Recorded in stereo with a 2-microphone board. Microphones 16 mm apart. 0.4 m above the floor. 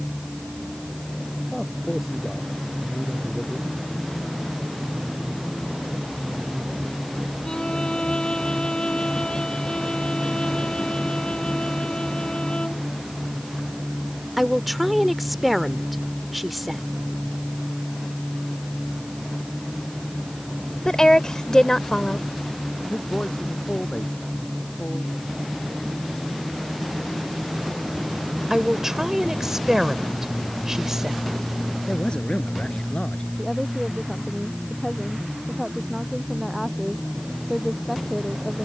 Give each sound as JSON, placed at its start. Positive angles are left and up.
{"t": 1.5, "sound": "a man speaking", "side_deg": 10}
{"t": 7.5, "sound": "a violin", "side_deg": 55}
{"t": 14.4, "sound": "a woman speaking", "side_deg": -5}
{"t": 20.9, "sound": "a woman speaking", "side_deg": 40}
{"t": 22.9, "sound": "a man speaking", "side_deg": 80}
{"t": 28.5, "sound": "a woman speaking", "side_deg": -30}
{"t": 31.9, "sound": "a man speaking", "side_deg": 80}
{"t": 33.4, "sound": "a woman speaking", "side_deg": 0}